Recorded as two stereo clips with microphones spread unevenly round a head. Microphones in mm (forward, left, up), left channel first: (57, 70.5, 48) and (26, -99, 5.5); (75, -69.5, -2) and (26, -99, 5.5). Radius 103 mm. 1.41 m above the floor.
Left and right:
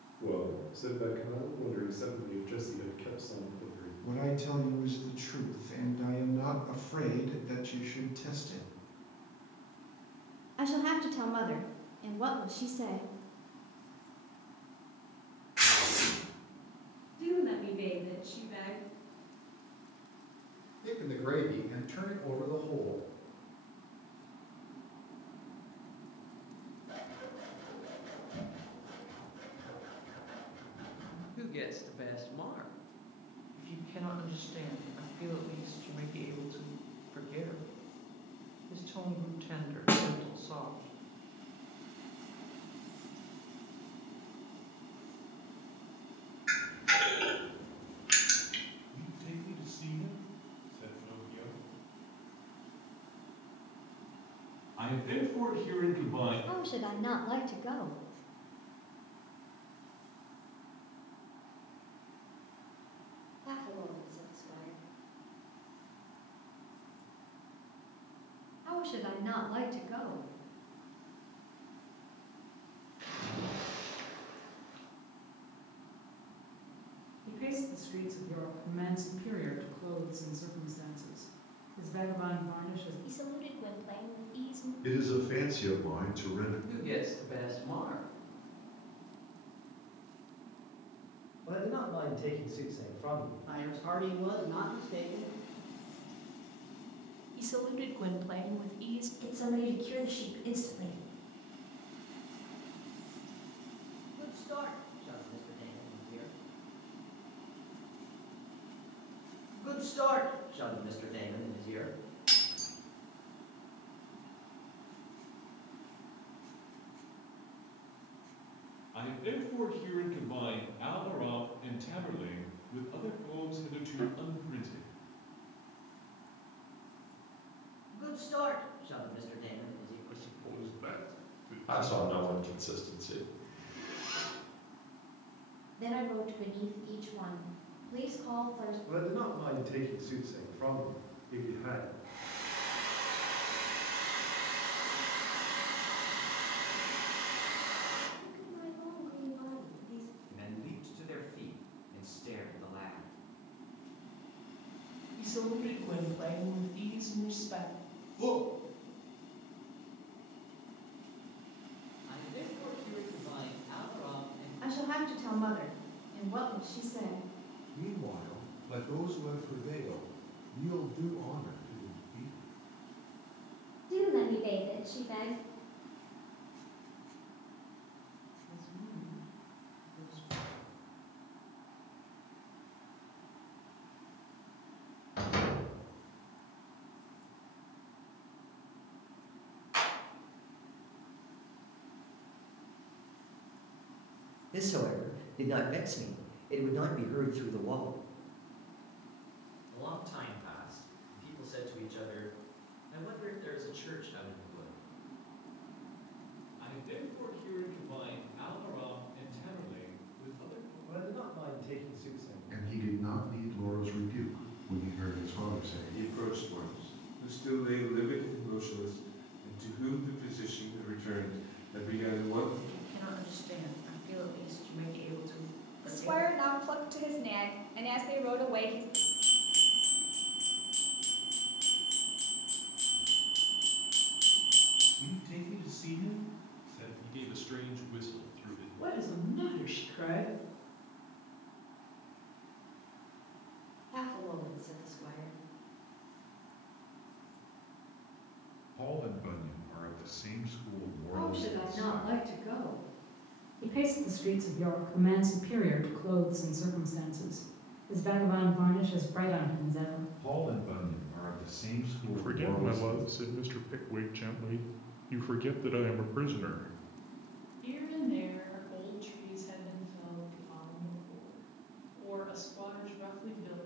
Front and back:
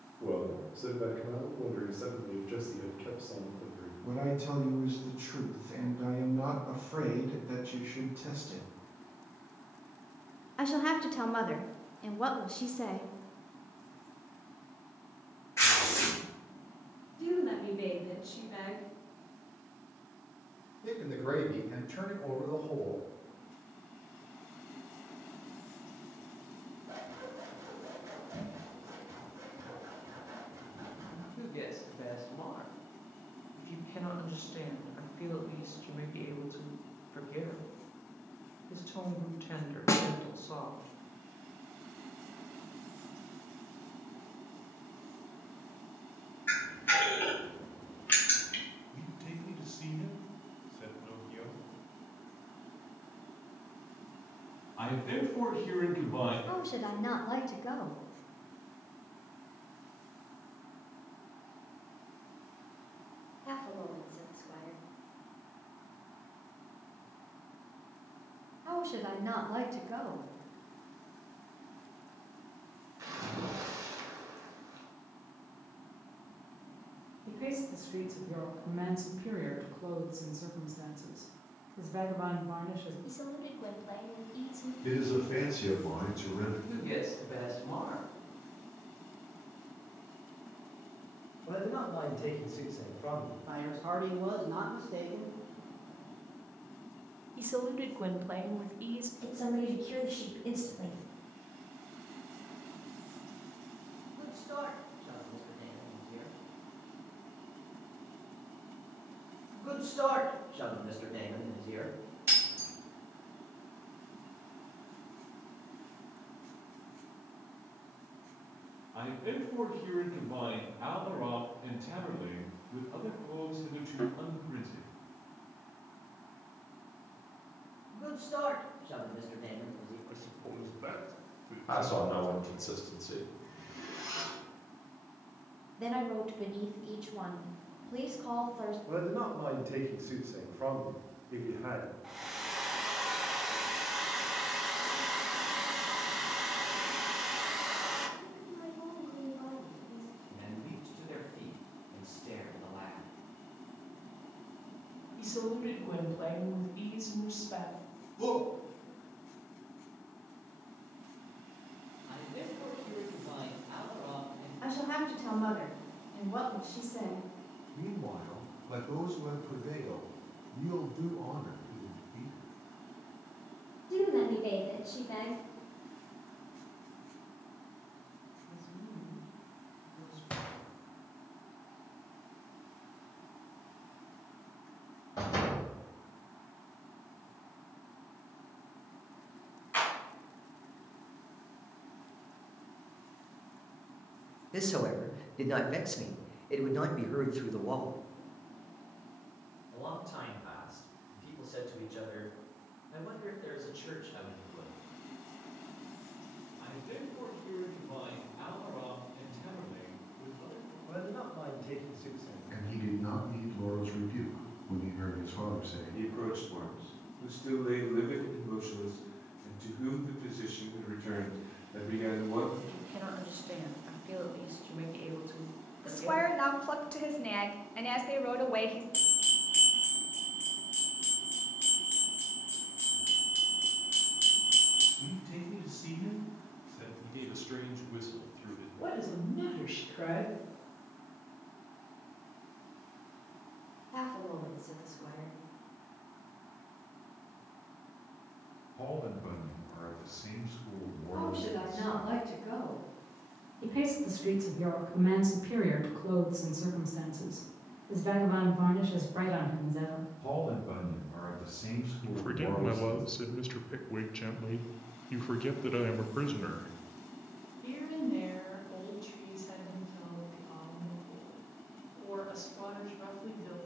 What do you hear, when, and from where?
0.2 s a man speaking: 130° left, 1.2 m
4.0 s a man speaking: 130° left, 0.9 m
10.6 s a woman speaking: 45° right, 0.6 m
15.6 s tearing paper: 5° right, 2 m
17.2 s a woman speaking: 40° left, 2.5 m
20.8 s a man speaking: 70° left, 1.4 m
26.9 s scissors: 120° right, 1.7 m
31.4 s a woman speaking: 55° left, 0.6 m
33.6 s a woman speaking: 20° right, 1.1 m
39.9 s a snare drum: 5° right, 0.5 m
46.5 s a camera shutter: 20° left, 1.1 m
48.9 s a man speaking: 45° right, 1.6 m
54.8 s a man speaking: 20° right, 2.5 m
56.5 s a woman speaking: 25° left, 0.6 m
63.5 s a woman speaking: 35° right, 1.3 m
68.7 s a woman speaking: 120° right, 0.9 m
73.0 s a splash: 160° right, 0.6 m
77.3 s a woman speaking: 125° right, 0.9 m
83.0 s a woman speaking: 30° left, 0.8 m
84.8 s a man speaking: 75° left, 1.4 m
86.7 s a woman speaking: 5° right, 1.9 m
91.5 s a man speaking: 15° left, 1.5 m
93.5 s a man speaking: 140° right, 0.5 m
97.4 s a woman speaking: 95° right, 0.7 m
99.2 s a woman speaking: 80° left, 1.3 m
104.1 s a man speaking: 155° right, 0.8 m
109.6 s a man speaking: 120° left, 1.1 m
112.3 s breaking glass: 165° left, 1.0 m
118.9 s a man speaking: 145° left, 0.8 m
124.0 s a thud: 55° left, 1.8 m
127.9 s a man speaking: 110° left, 0.6 m
130.1 s a man speaking: 125° right, 0.9 m
131.7 s a man speaking: 20° left, 1.3 m
133.4 s a zipper: 20° left, 2 m
135.8 s a woman speaking: 70° right, 0.8 m
138.9 s a man speaking: 105° right, 1.2 m
142.0 s a hair dryer: 65° right, 0.8 m
148.2 s a woman speaking: 45° left, 1.0 m
150.3 s a man speaking: 95° left, 1.2 m
155.2 s a woman speaking: 5° right, 2 m
158.2 s a shout: 45° left, 2.5 m
162.1 s a man speaking: 155° left, 1.0 m
164.6 s a woman speaking: 20° right, 2.5 m
167.7 s a man speaking: 165° right, 1.0 m
173.9 s a woman speaking: 15° left, 0.7 m
178.5 s a woman speaking: 50° left, 1.9 m
180.3 s a gunshot: 35° right, 0.7 m
185.2 s a door slam: 70° left, 1.2 m
189.7 s a clap: 25° right, 2.5 m
194.5 s a man speaking: 50° right, 1.0 m
199.7 s a man speaking: 55° left, 1.6 m
206.6 s a man speaking: 75° left, 1.3 m
210.9 s a man speaking: 45° right, 1.7 m
212.5 s a man speaking: 20° right, 2.5 m
215.9 s a man speaking: 110° left, 0.9 m
222.6 s a woman speaking: 90° right, 1.1 m
225.8 s a woman speaking: 40° right, 0.9 m
228.9 s a bell: 15° left, 1.1 m
235.0 s a man speaking: 45° left, 2.5 m
237.0 s a man speaking: 125° right, 1.0 m
238.8 s a woman speaking: 70° left, 0.9 m
243.9 s a woman speaking: 5° right, 1.9 m
248.8 s a man speaking: 45° left, 0.8 m
251.1 s a woman speaking: 50° left, 1.9 m
253.6 s a woman speaking: 175° right, 1.0 m
260.2 s a man speaking: 35° left, 1.0 m
262.0 s a man speaking: 35° right, 0.6 m
267.6 s a woman speaking: 30° left, 1.8 m